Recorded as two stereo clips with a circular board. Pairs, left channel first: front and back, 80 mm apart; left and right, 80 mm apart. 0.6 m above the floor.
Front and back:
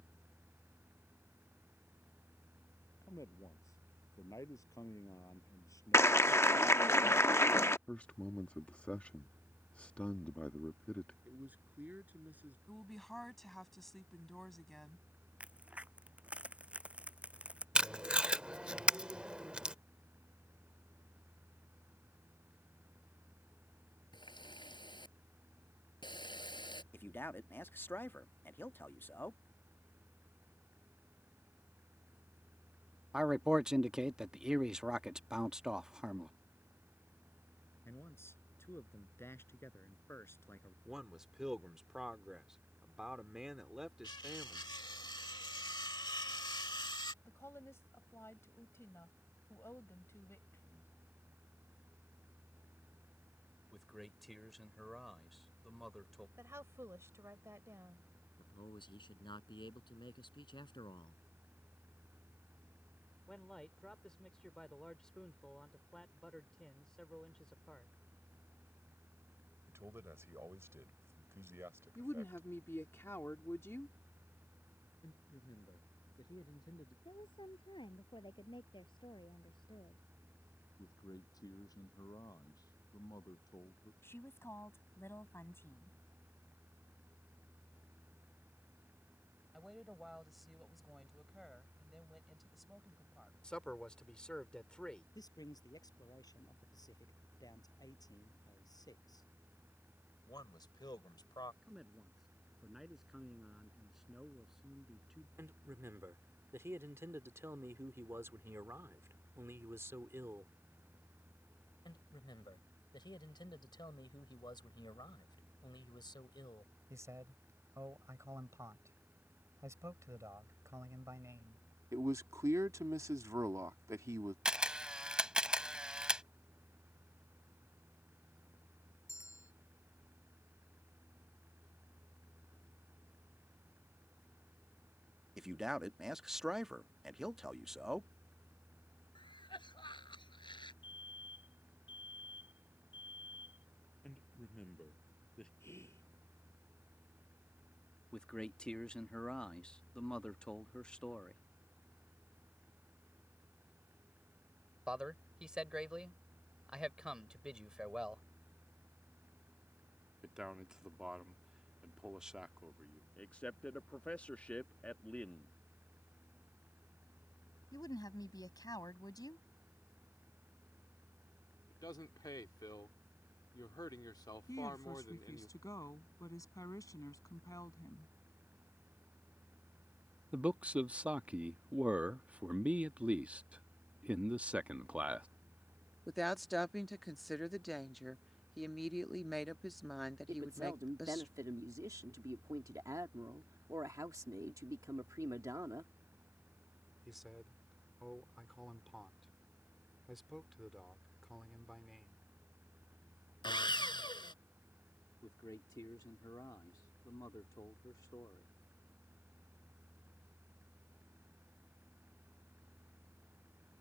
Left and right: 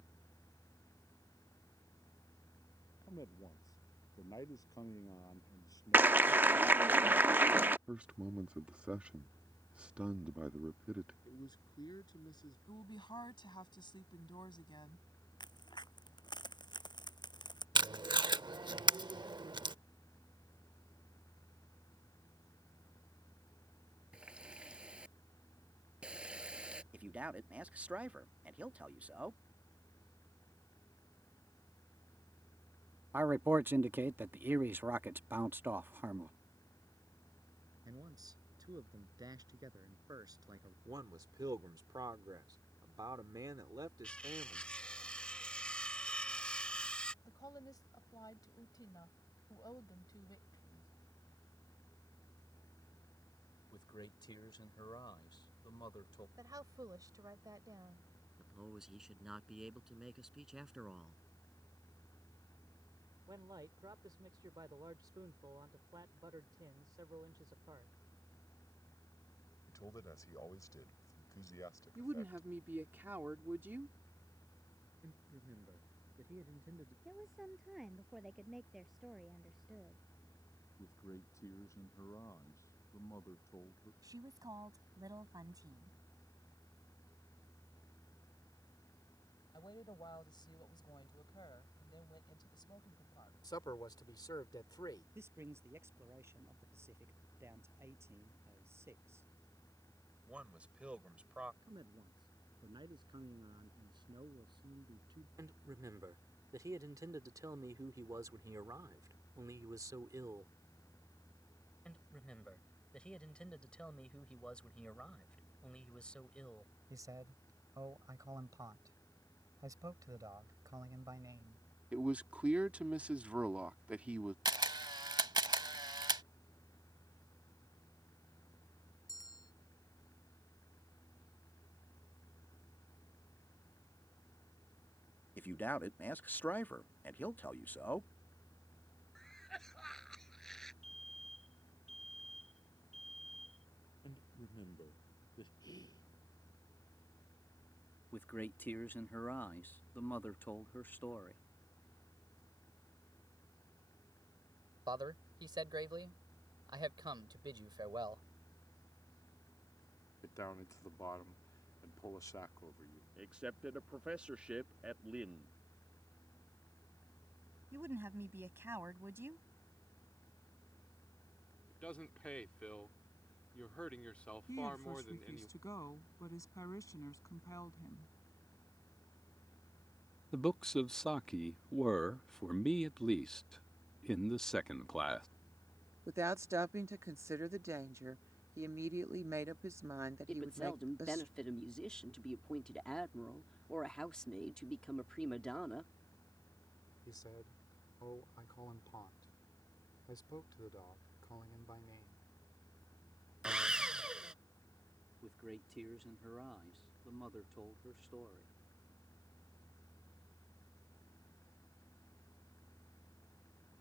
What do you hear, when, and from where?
3.0 s a man speaking: 50° left
5.9 s a clap: 40° right
7.9 s a man speaking: 45° right
11.2 s a man speaking: 110° left
12.7 s a woman speaking: 90° left
15.4 s a crack: 105° left
17.8 s tape being pulled: 100° right
24.1 s a running tap: 15° right
26.9 s a man speaking: 35° right
33.1 s a man speaking: 105° right
37.9 s a man speaking: 55° right
40.9 s a man speaking: 100° right
44.0 s cutlery clinking: 15° left
47.2 s a woman speaking: 55° left
53.7 s a man speaking: 90° left
56.4 s a woman speaking: 125° right
58.4 s a man speaking: 10° right
63.3 s a man speaking: 80° right
69.7 s a man speaking: 125° left
72.0 s a woman speaking: 40° right
75.0 s a man speaking: 30° right
77.0 s a woman speaking: 5° right
80.8 s a man speaking: 40° left
84.0 s a woman speaking: 55° right
89.5 s a woman speaking: 90° left
93.4 s a man speaking: 80° left
95.2 s a man speaking: 35° right
100.3 s a man speaking: 20° right
101.6 s a man speaking: 95° right
105.4 s a man speaking: 125° right
111.8 s a man speaking: 10° left
116.9 s a man speaking: 130° right
121.9 s a man speaking: 155° right
124.5 s a camera shutter: 100° right
129.1 s a bell: 55° left
135.4 s a man speaking: 105° left
139.2 s a cough: 5° left
140.8 s a fire alarm: 5° left
144.0 s a man speaking: 80° left
145.6 s whispering: 55° left
148.1 s a man speaking: 65° left
154.9 s a man speaking: 100° right
160.2 s a man speaking: 105° left
163.2 s a man speaking: 45° right
167.7 s a woman speaking: 35° right
171.7 s a man speaking: 20° left
174.5 s a woman speaking: 45° left
180.3 s a man speaking: 155° left
186.1 s a woman speaking: 90° right
190.3 s a woman speaking: 165° left
197.1 s a man speaking: 95° left
203.4 s sawing: 10° right
205.2 s a man speaking: straight ahead